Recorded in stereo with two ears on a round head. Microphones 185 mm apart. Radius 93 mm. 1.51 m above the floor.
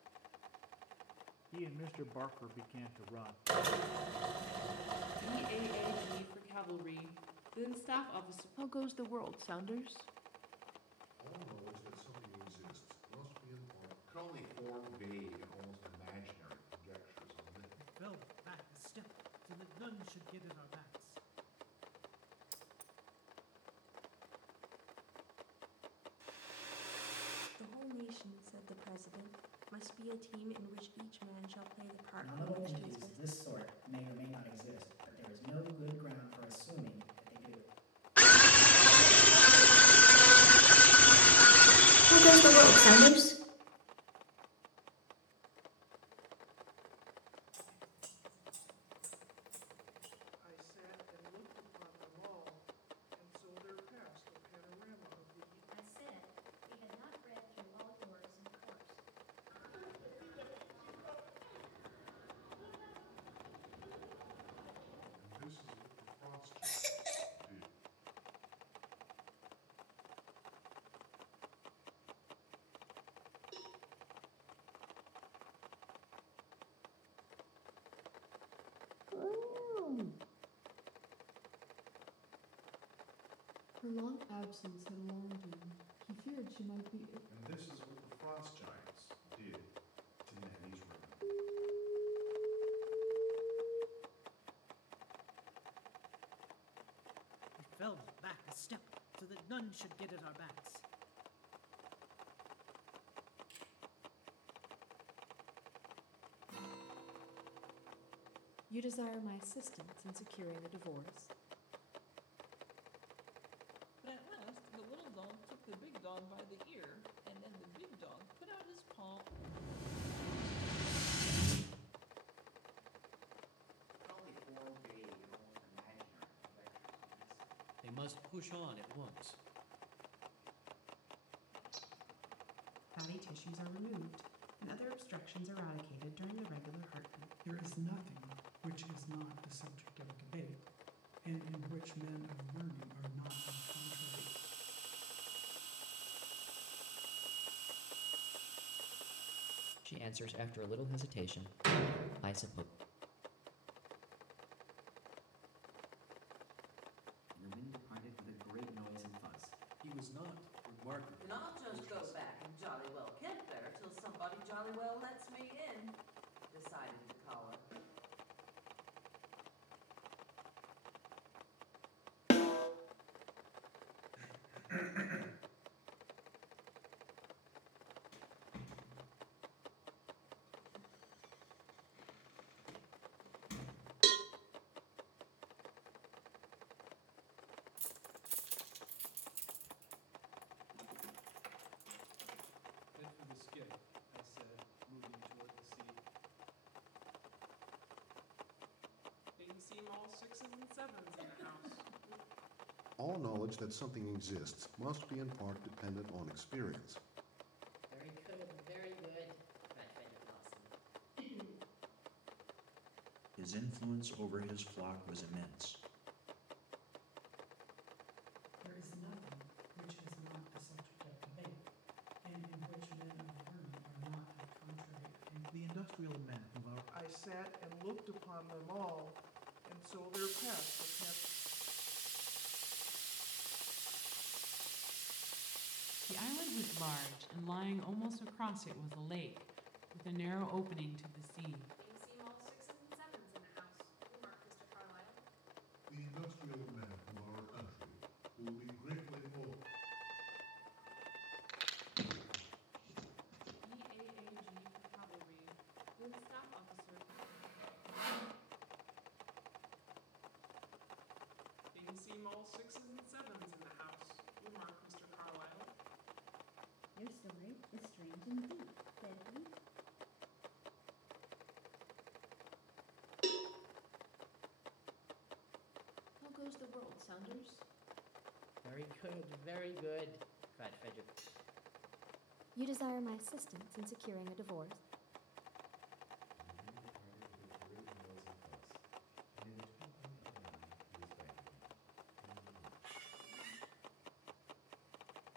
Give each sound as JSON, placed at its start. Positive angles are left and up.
{"t": 1.5, "sound": "a man speaking", "side_deg": 10, "distance_m": 0.6}
{"t": 3.5, "sound": "a drill", "side_deg": -30, "distance_m": 2.0}
{"t": 5.2, "sound": "a woman speaking", "side_deg": 45, "distance_m": 1.2}
{"t": 8.6, "sound": "a woman speaking", "side_deg": 5, "distance_m": 0.5}
{"t": 11.2, "sound": "a man speaking", "side_deg": -65, "distance_m": 5.0}
{"t": 14.1, "sound": "a man speaking", "side_deg": 5, "distance_m": 4.5}
{"t": 17.8, "sound": "a man speaking", "side_deg": -70, "distance_m": 1.0}
{"t": 22.5, "sound": "keys jangling", "side_deg": -30, "distance_m": 1.1}
{"t": 26.2, "sound": "a hair dryer", "side_deg": -15, "distance_m": 1.4}
{"t": 27.6, "sound": "a woman speaking", "side_deg": -70, "distance_m": 1.0}
{"t": 32.2, "sound": "a man speaking", "side_deg": 40, "distance_m": 3.5}
{"t": 38.2, "sound": "a scream", "side_deg": 10, "distance_m": 0.6}
{"t": 42.1, "sound": "a woman speaking", "side_deg": 50, "distance_m": 1.4}
{"t": 47.5, "sound": "dripping", "side_deg": -45, "distance_m": 7.0}
{"t": 50.4, "sound": "a woman speaking", "side_deg": -55, "distance_m": 2.5}
{"t": 55.7, "sound": "a woman speaking", "side_deg": -40, "distance_m": 6.0}
{"t": 59.5, "sound": "laughter", "side_deg": -30, "distance_m": 5.5}
{"t": 65.2, "sound": "a man speaking", "side_deg": -70, "distance_m": 6.0}
{"t": 66.6, "sound": "a baby crying", "side_deg": 5, "distance_m": 1.1}
{"t": 73.5, "sound": "a cowbell", "side_deg": -25, "distance_m": 4.0}
{"t": 79.1, "sound": "a cat meowing", "side_deg": -20, "distance_m": 0.7}
{"t": 83.8, "sound": "a woman speaking", "side_deg": 20, "distance_m": 1.1}
{"t": 87.3, "sound": "a man speaking", "side_deg": -40, "distance_m": 7.0}
{"t": 91.2, "sound": "an alarm", "side_deg": 5, "distance_m": 1.3}
{"t": 97.6, "sound": "a man speaking", "side_deg": 70, "distance_m": 0.6}
{"t": 103.5, "sound": "a camera shutter", "side_deg": -25, "distance_m": 1.8}
{"t": 106.5, "sound": "a guitar", "side_deg": -40, "distance_m": 3.5}
{"t": 108.7, "sound": "a woman speaking", "side_deg": 40, "distance_m": 0.8}
{"t": 114.0, "sound": "a woman speaking", "side_deg": 30, "distance_m": 1.1}
{"t": 119.3, "sound": "an explosion", "side_deg": 25, "distance_m": 2.0}
{"t": 124.0, "sound": "a man speaking", "side_deg": -20, "distance_m": 8.5}
{"t": 127.8, "sound": "a man speaking", "side_deg": -45, "distance_m": 0.9}
{"t": 131.5, "sound": "a bird", "side_deg": -20, "distance_m": 1.7}
{"t": 133.0, "sound": "a woman speaking", "side_deg": 85, "distance_m": 0.9}
{"t": 137.4, "sound": "a man speaking", "side_deg": -50, "distance_m": 1.8}
{"t": 143.3, "sound": "a bell", "side_deg": -35, "distance_m": 1.0}
{"t": 149.8, "sound": "a man speaking", "side_deg": 35, "distance_m": 0.7}
{"t": 151.6, "sound": "a door slam", "side_deg": -75, "distance_m": 1.2}
{"t": 157.3, "sound": "a man speaking", "side_deg": -85, "distance_m": 2.5}
{"t": 159.8, "sound": "a man speaking", "side_deg": -25, "distance_m": 2.5}
{"t": 161.2, "sound": "a woman speaking", "side_deg": -15, "distance_m": 4.0}
{"t": 167.7, "sound": "a snare drum", "side_deg": -15, "distance_m": 3.5}
{"t": 172.3, "sound": "a snare drum", "side_deg": 35, "distance_m": 0.8}
{"t": 174.2, "sound": "throat clearing", "side_deg": -45, "distance_m": 6.5}
{"t": 178.1, "sound": "a rattle", "side_deg": 60, "distance_m": 1.9}
{"t": 184.0, "sound": "a cowbell", "side_deg": -50, "distance_m": 0.5}
{"t": 187.8, "sound": "keys jangling", "side_deg": -35, "distance_m": 0.8}
{"t": 193.0, "sound": "a man speaking", "side_deg": -85, "distance_m": 2.5}
{"t": 199.4, "sound": "a woman speaking", "side_deg": -75, "distance_m": 2.0}
{"t": 201.2, "sound": "a giggle", "side_deg": -15, "distance_m": 7.0}
{"t": 203.0, "sound": "a man speaking", "side_deg": -20, "distance_m": 0.9}
{"t": 207.9, "sound": "a woman speaking", "side_deg": -45, "distance_m": 3.5}
{"t": 211.2, "sound": "laughter", "side_deg": -30, "distance_m": 9.0}
{"t": 213.4, "sound": "a man speaking", "side_deg": -50, "distance_m": 1.5}
{"t": 218.6, "sound": "a man speaking", "side_deg": -30, "distance_m": 5.5}
{"t": 225.5, "sound": "a man speaking", "side_deg": -65, "distance_m": 0.9}
{"t": 226.9, "sound": "a woman speaking", "side_deg": -5, "distance_m": 1.9}
{"t": 230.1, "sound": "frying", "side_deg": -70, "distance_m": 3.0}
{"t": 236.1, "sound": "a woman speaking", "side_deg": 0, "distance_m": 1.2}
{"t": 241.8, "sound": "a woman speaking", "side_deg": -15, "distance_m": 5.0}
{"t": 245.9, "sound": "a man speaking", "side_deg": 25, "distance_m": 3.5}
{"t": 249.6, "sound": "a trumpet", "side_deg": -35, "distance_m": 5.0}
{"t": 251.5, "sound": "a crack", "side_deg": -70, "distance_m": 1.6}
{"t": 253.6, "sound": "a woman speaking", "side_deg": -70, "distance_m": 2.5}
{"t": 257.1, "sound": "sawing", "side_deg": -50, "distance_m": 4.0}
{"t": 261.7, "sound": "a woman speaking", "side_deg": -80, "distance_m": 2.5}
{"t": 267.0, "sound": "a woman speaking", "side_deg": 40, "distance_m": 0.9}
{"t": 273.2, "sound": "a cowbell", "side_deg": -40, "distance_m": 2.0}
{"t": 276.2, "sound": "a woman speaking", "side_deg": 35, "distance_m": 1.9}
{"t": 278.6, "sound": "a woman speaking", "side_deg": 10, "distance_m": 1.1}
{"t": 281.2, "sound": "cutlery clinking", "side_deg": -45, "distance_m": 7.5}
{"t": 282.6, "sound": "a woman speaking", "side_deg": -20, "distance_m": 0.5}
{"t": 286.4, "sound": "a man speaking", "side_deg": 40, "distance_m": 5.0}
{"t": 292.8, "sound": "a squeak", "side_deg": -70, "distance_m": 2.0}